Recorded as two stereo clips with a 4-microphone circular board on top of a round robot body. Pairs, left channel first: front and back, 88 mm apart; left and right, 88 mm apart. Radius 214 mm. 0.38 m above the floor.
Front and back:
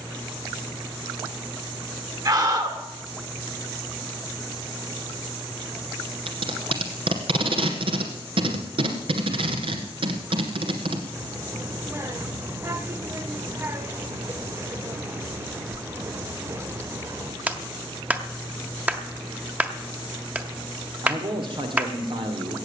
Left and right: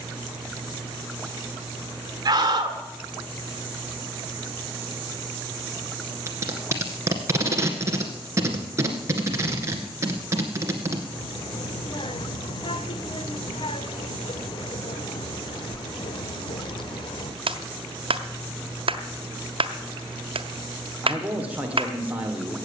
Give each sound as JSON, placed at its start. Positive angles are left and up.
{"t": 2.2, "sound": "a scream", "azimuth_deg": -135, "distance_m": 3.5}
{"t": 6.3, "sound": "tape being pulled", "azimuth_deg": -150, "distance_m": 1.9}
{"t": 11.1, "sound": "a child speaking", "azimuth_deg": 115, "distance_m": 1.4}
{"t": 17.5, "sound": "a clap", "azimuth_deg": -105, "distance_m": 1.6}
{"t": 21.0, "sound": "a man speaking", "azimuth_deg": -160, "distance_m": 2.0}